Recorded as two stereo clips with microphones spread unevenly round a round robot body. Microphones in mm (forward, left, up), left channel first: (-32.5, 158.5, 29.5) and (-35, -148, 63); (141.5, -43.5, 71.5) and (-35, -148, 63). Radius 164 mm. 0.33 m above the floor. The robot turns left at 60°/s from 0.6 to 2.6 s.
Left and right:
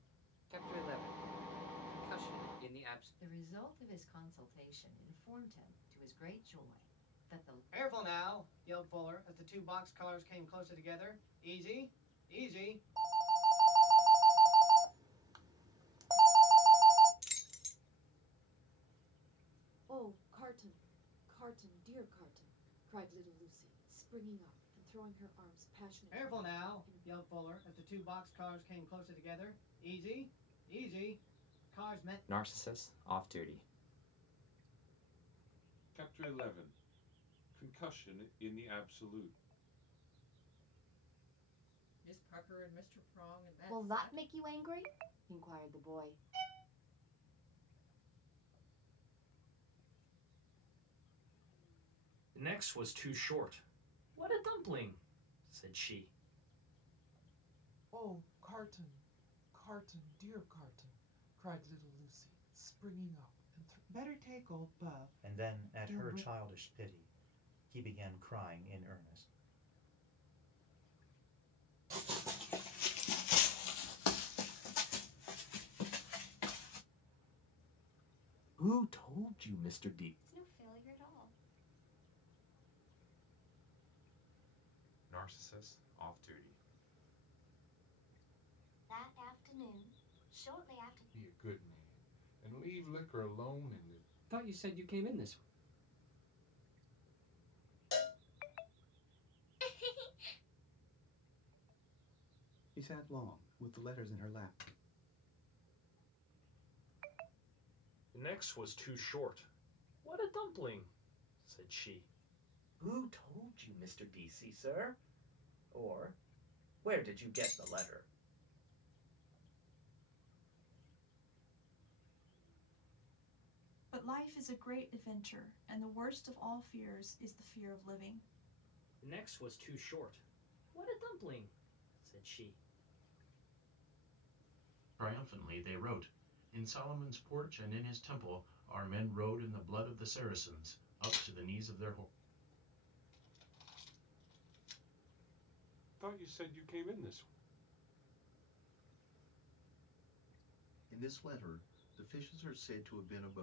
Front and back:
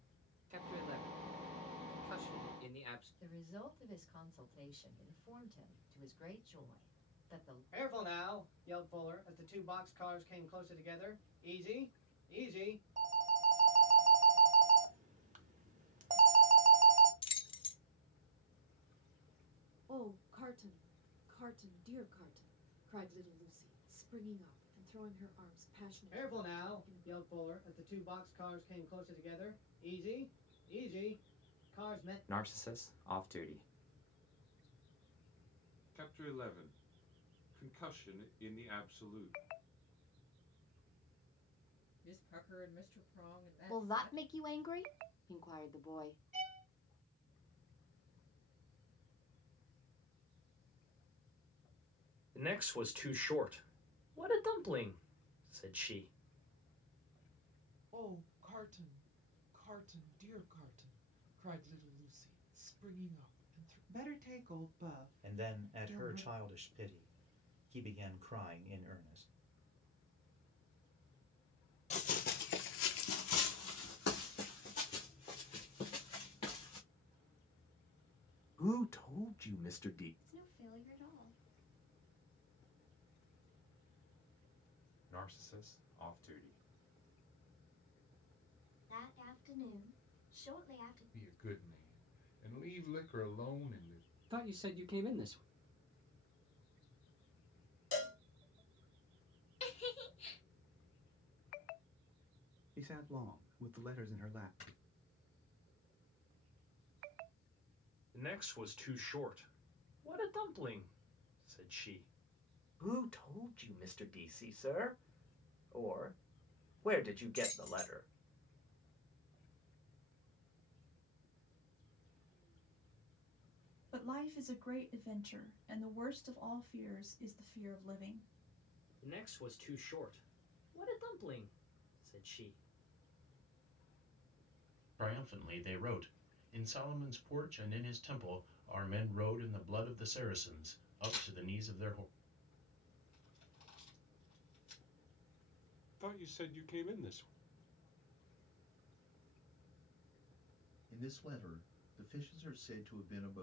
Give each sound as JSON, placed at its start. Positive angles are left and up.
{"t": 0.5, "sound": "a man speaking", "azimuth_deg": -165, "distance_m": 1.3}
{"t": 3.2, "sound": "a woman speaking", "azimuth_deg": 100, "distance_m": 2.5}
{"t": 7.7, "sound": "a man speaking", "azimuth_deg": 110, "distance_m": 1.8}
{"t": 13.0, "sound": "a phone ringing", "azimuth_deg": -170, "distance_m": 0.6}
{"t": 17.2, "sound": "keys jangling", "azimuth_deg": 15, "distance_m": 0.5}
{"t": 19.9, "sound": "a woman speaking", "azimuth_deg": -160, "distance_m": 1.0}
{"t": 26.1, "sound": "a man speaking", "azimuth_deg": 85, "distance_m": 1.3}
{"t": 32.3, "sound": "a man speaking", "azimuth_deg": 100, "distance_m": 0.9}
{"t": 36.0, "sound": "a man speaking", "azimuth_deg": 105, "distance_m": 1.3}
{"t": 42.0, "sound": "a woman speaking", "azimuth_deg": 80, "distance_m": 2.5}
{"t": 43.7, "sound": "a woman speaking", "azimuth_deg": -15, "distance_m": 0.9}
{"t": 46.3, "sound": "a violin", "azimuth_deg": -95, "distance_m": 1.3}
{"t": 52.4, "sound": "a man speaking", "azimuth_deg": -70, "distance_m": 1.8}
{"t": 57.9, "sound": "a woman speaking", "azimuth_deg": -175, "distance_m": 1.2}
{"t": 63.9, "sound": "a woman speaking", "azimuth_deg": -150, "distance_m": 1.4}
{"t": 65.2, "sound": "a man speaking", "azimuth_deg": -140, "distance_m": 1.2}
{"t": 71.9, "sound": "running footsteps", "azimuth_deg": -25, "distance_m": 0.9}
{"t": 78.6, "sound": "a man speaking", "azimuth_deg": 95, "distance_m": 0.8}
{"t": 80.2, "sound": "a woman speaking", "azimuth_deg": 85, "distance_m": 2.5}
{"t": 85.1, "sound": "a man speaking", "azimuth_deg": 110, "distance_m": 2.0}
{"t": 88.9, "sound": "a woman speaking", "azimuth_deg": 90, "distance_m": 3.5}
{"t": 91.1, "sound": "a man speaking", "azimuth_deg": 40, "distance_m": 1.1}
{"t": 94.3, "sound": "a man speaking", "azimuth_deg": -125, "distance_m": 0.9}
{"t": 97.9, "sound": "a cowbell", "azimuth_deg": 70, "distance_m": 2.0}
{"t": 99.6, "sound": "a giggle", "azimuth_deg": 65, "distance_m": 0.9}
{"t": 102.8, "sound": "a man speaking", "azimuth_deg": 140, "distance_m": 0.9}
{"t": 104.6, "sound": "snoring", "azimuth_deg": 85, "distance_m": 2.0}
{"t": 108.1, "sound": "a man speaking", "azimuth_deg": 135, "distance_m": 1.5}
{"t": 112.8, "sound": "a man speaking", "azimuth_deg": -55, "distance_m": 1.6}
{"t": 117.3, "sound": "keys jangling", "azimuth_deg": 90, "distance_m": 3.0}
{"t": 123.9, "sound": "a woman speaking", "azimuth_deg": 105, "distance_m": 3.0}
{"t": 129.0, "sound": "a man speaking", "azimuth_deg": 60, "distance_m": 1.0}
{"t": 135.0, "sound": "a man speaking", "azimuth_deg": -105, "distance_m": 2.0}
{"t": 141.0, "sound": "a camera shutter", "azimuth_deg": 105, "distance_m": 2.0}
{"t": 146.0, "sound": "a man speaking", "azimuth_deg": 5, "distance_m": 1.0}
{"t": 150.9, "sound": "a man speaking", "azimuth_deg": 100, "distance_m": 3.0}